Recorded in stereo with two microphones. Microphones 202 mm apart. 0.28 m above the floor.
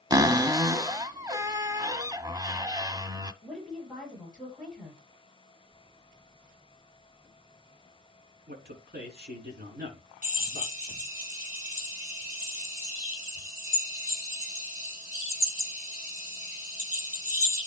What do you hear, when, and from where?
0.1 s a cupboard door: 20° right (ahead or behind), 0.7 m
3.4 s a woman speaking: 5° left (ahead or behind), 7.5 m
8.5 s a man speaking: 55° right (ahead or behind), 3 m
10.2 s a drill: 45° right (ahead or behind), 2.0 m